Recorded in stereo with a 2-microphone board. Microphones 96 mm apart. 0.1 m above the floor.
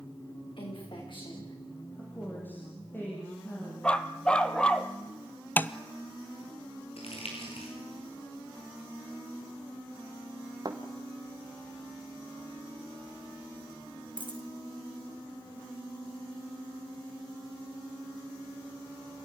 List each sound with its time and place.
0.6 s a woman speaking: 60° left (ahead or behind), 8 m
2.0 s a woman speaking: 20° left (ahead or behind), 6.5 m
3.8 s a dog barking: 10° left (ahead or behind), 1.1 m
5.6 s tapping: 20° left (ahead or behind), 0.7 m
7.0 s crumpling: 80° left, 6 m
10.7 s a thud: 40° right (ahead or behind), 2 m
14.2 s a dropped coin: 55° right (ahead or behind), 2 m